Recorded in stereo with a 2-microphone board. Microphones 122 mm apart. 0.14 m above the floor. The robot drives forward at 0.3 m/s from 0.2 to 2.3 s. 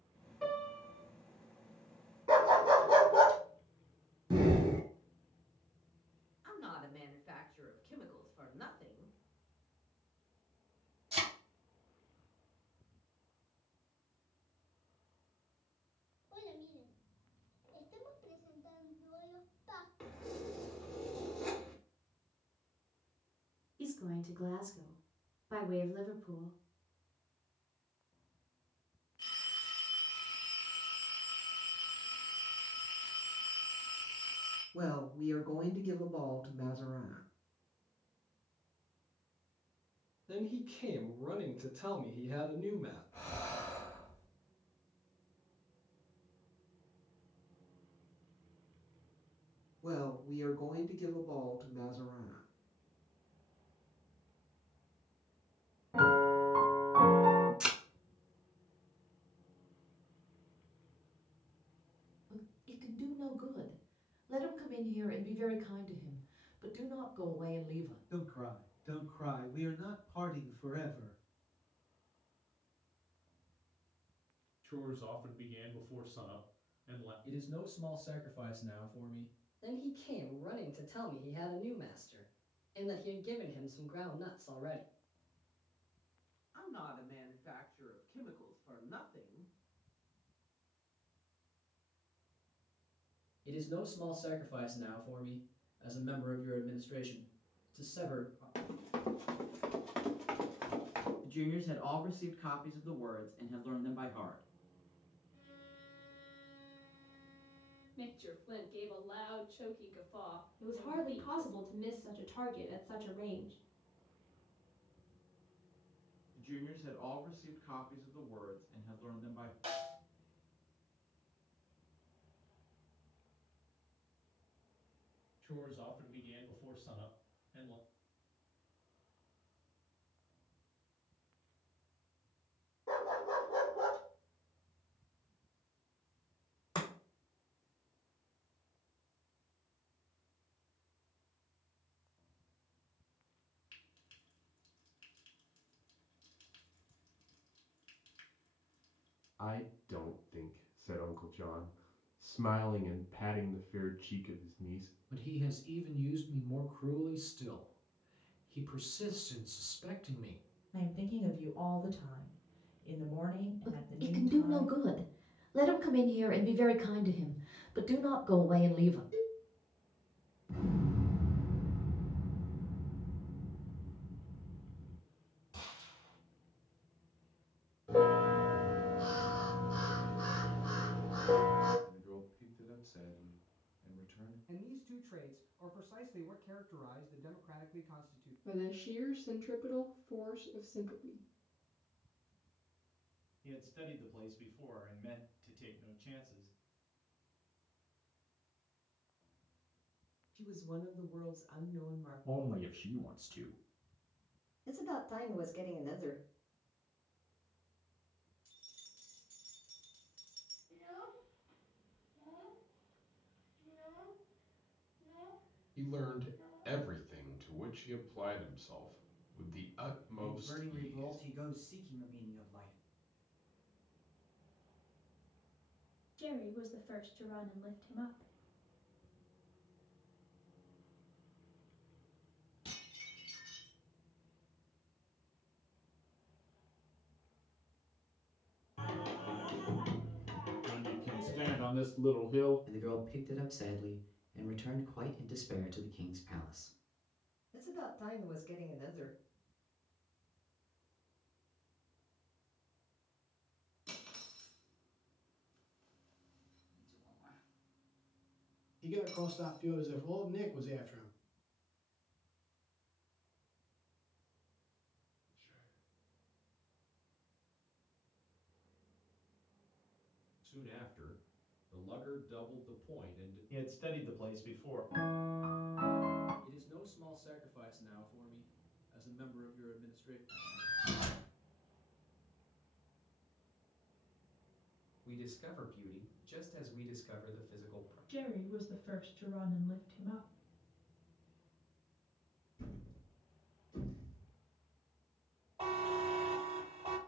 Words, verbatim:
I'm not a manufacturer of chemicals for nothing. Hola, miren. Estamos presentando los packs. He's going to Glasgow, by way of Liverpool. Well, we are going to give a ball to Mazarin. Then he came running to tell me he had a new map. Well, we are going to give a ball to Mazarin. It can do no good. Let him come in here and be very kind to him, but do not go away and leave us. Don't cry, don't cry. We are not parting forever. Chores often began before sunup, and la- It is no small sacrifice now for me. Then he came running to tell me he had a new master, and that he had given him some ground nuts already. I'm not a manufacturer of chemicals for nothing. It is no small sacrifice now for me, as a member of your administration, to sever... The juniors had all received copies of the words and had learned them by heart. Major Flint gave a loud, choky guffaw. It was hardly possible to miss such a target at such a range. The juniors had all received copies of the words and had learned them by heart. Chores often began before sunup, and la- I don't think, said Uncle John, smiling and patting the fair cheek of his niece. But he has even used me more cruelly still. He persists in suspecting me. I am thinking of you all the time, in the morning and at the noontime. It can do no good. Let him come in here and be very kind to him, but do not go away and leave us. And the girl picked it up sadly and returned. And these two traits are precisely what characterize the democratically constituted by the sheer centripetal force of sympathy. He had studied the place before and meant to take no chances. She was one of the world's unknown markets. Only if she wants to. It's about time it was getting another. He learned everything to which he applied himself with the utmost In burning ease. revolt, he goes seeking the meaning of life. Jerry was the first to run and lift him up. When you can stand on this little hill. And the girl picked it up sadly and returned quite in despair to the king's palace. It's about time it was getting another. He got across that field as if old Nick was after him. Soon after, the lugger doubled the point and he had studied the place before. It is no small sacrifice now for me, as a member of your administration. We discover beauty just as we discover the physical pro- Jerry was the first to run and lift him up.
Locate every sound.
0.4 s a piano: 5° left (ahead or behind), 1.1 m
2.3 s a dog barking: 40° right (ahead or behind), 0.9 m
4.3 s breathing: 35° right (ahead or behind), 0.9 m
6.4 s a woman speaking: centre (ahead or behind), 1.4 m
11.1 s a thud: 50° right (ahead or behind), 0.7 m
16.3 s a child speaking: 25° left (ahead or behind), 0.7 m
20.0 s keys jangling: 5° left (ahead or behind), 0.8 m
23.8 s a woman speaking: 20° right (ahead or behind), 1.7 m
29.2 s a phone ringing: 35° left (ahead or behind), 0.9 m
34.7 s a woman speaking: 15° left (ahead or behind), 1.1 m
40.3 s a man speaking: 10° right (ahead or behind), 1.5 m
43.1 s breathing: 20° left (ahead or behind), 1.6 m
49.8 s a woman speaking: 25° left (ahead or behind), 1.7 m
55.9 s a piano: 30° right (ahead or behind), 0.7 m
57.6 s a thud: 5° right (ahead or behind), 0.5 m
62.3 s a woman speaking: 20° right (ahead or behind), 1.2 m
68.1 s a man speaking: 20° left (ahead or behind), 1.4 m
74.6 s a man speaking: 25° right (ahead or behind), 1.4 m
77.2 s a man speaking: 15° left (ahead or behind), 1.9 m
79.6 s a man speaking: 30° left (ahead or behind), 1.5 m
86.5 s a woman speaking: 25° left (ahead or behind), 1.3 m
93.5 s a man speaking: 40° left (ahead or behind), 1.5 m
98.5 s running footsteps: 65° left (ahead or behind), 0.7 m; by 101.1 s 20° right (ahead or behind), 1.4 m
101.2 s a woman speaking: 15° left (ahead or behind), 1.4 m
105.3 s a violin: 25° right (ahead or behind), 1.1 m
108.0 s a woman speaking: 30° left (ahead or behind), 1.8 m
110.6 s a woman speaking: 30° left (ahead or behind), 1.7 m
116.3 s a woman speaking: 15° left (ahead or behind), 1.7 m
119.6 s a snare drum: 50° right (ahead or behind), 0.7 m
125.4 s a man speaking: 5° left (ahead or behind), 1.7 m
132.9 s a dog barking: 30° left (ahead or behind), 1.3 m
136.8 s chopping: 40° left (ahead or behind), 1.6 m
143.7 s frying: 40° left (ahead or behind), 0.8 m
149.4 s a man speaking: 20° left (ahead or behind), 1.1 m
155.1 s a man speaking: 10° right (ahead or behind), 1.3 m
160.7 s a woman speaking: 30° left (ahead or behind), 1.8 m
163.7 s a woman speaking: 15° right (ahead or behind), 1.9 m
169.1 s a cowbell: 25° left (ahead or behind), 1.9 m
170.5 s an explosion: 15° right (ahead or behind), 2 m
175.5 s a gunshot: 35° left (ahead or behind), 1.8 m
177.9 s a bell: 15° left (ahead or behind), 1.7 m
181.8 s a man speaking: 20° left (ahead or behind), 1.1 m
184.5 s a man speaking: 20° right (ahead or behind), 1.1 m
188.4 s a woman speaking: 25° left (ahead or behind), 1.3 m
193.4 s a man speaking: 10° right (ahead or behind), 1.9 m
200.3 s a woman speaking: 10° left (ahead or behind), 1.2 m
202.2 s a man speaking: 20° right (ahead or behind), 1.5 m
204.7 s a woman speaking: 25° left (ahead or behind), 1.5 m
208.4 s keys jangling: 15° right (ahead or behind), 1.1 m
210.7 s a child speaking: 10° right (ahead or behind), 1.4 m
215.8 s a man speaking: 5° right (ahead or behind), 1.3 m
220.2 s a man speaking: 10° right (ahead or behind), 1.8 m
226.2 s a woman speaking: 30° left (ahead or behind), 1.5 m
232.7 s dishes clattering: 45° left (ahead or behind), 1.5 m
238.8 s singing: 70° left (ahead or behind), 1.0 m
240.7 s a man speaking: 25° left (ahead or behind), 1.3 m
242.7 s a man speaking: centre (ahead or behind), 1.3 m
247.5 s a woman speaking: 20° left (ahead or behind), 1.1 m
253.9 s cutlery clinking: 5° left (ahead or behind), 0.7 m
258.8 s a man speaking: centre (ahead or behind), 1.2 m
265.4 s whispering: 15° left (ahead or behind), 2 m
270.4 s a man speaking: centre (ahead or behind), 1.7 m
273.5 s a man speaking: 15° left (ahead or behind), 1.1 m
274.9 s a piano: 40° right (ahead or behind), 0.8 m
276.4 s a man speaking: 5° right (ahead or behind), 1.3 m
280.3 s a door slam: 50° left (ahead or behind), 1.5 m
285.1 s a man speaking: 45° left (ahead or behind), 1.5 m
288.1 s a woman speaking: 10° left (ahead or behind), 1.8 m
292.6 s a thud: 35° left (ahead or behind), 1.0 m
295.6 s a buzzer: 50° right (ahead or behind), 0.5 m